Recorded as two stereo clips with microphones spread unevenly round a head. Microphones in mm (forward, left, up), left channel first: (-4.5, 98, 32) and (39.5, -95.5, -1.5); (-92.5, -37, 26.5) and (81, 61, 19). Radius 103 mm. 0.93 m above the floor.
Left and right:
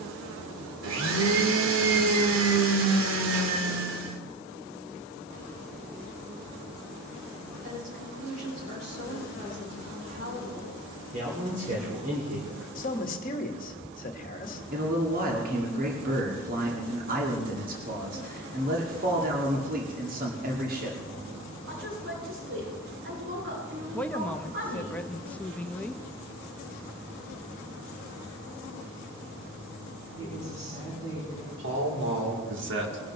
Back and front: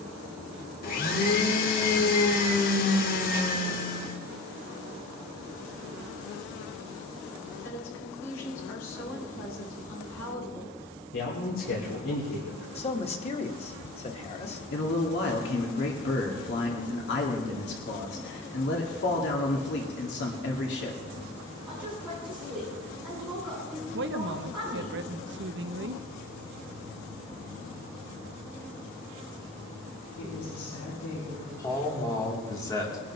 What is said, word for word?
The outline schedule indicated. So mysterious, said Harris. In a little while came a great bird flying with an island in its claws, and let it fall down on the fleet and sunk every ship. I just went to sleep and woke up feeling. Wait a moment, said Redmond soothingly. It is a sad day. Pall Mall Gazette.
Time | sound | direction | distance
0.8 | a blender | 105° right | 1.5 m
7.6 | a woman speaking | 130° right | 7.5 m
11.1 | a man speaking | 130° right | 2.5 m
12.8 | a man speaking | 155° left | 1.4 m
14.7 | a man speaking | 120° right | 2 m
21.7 | a woman speaking | 60° right | 8 m
23.9 | a man speaking | 15° left | 0.8 m
30.2 | a woman speaking | 135° right | 5.5 m
31.6 | a man speaking | 80° right | 3 m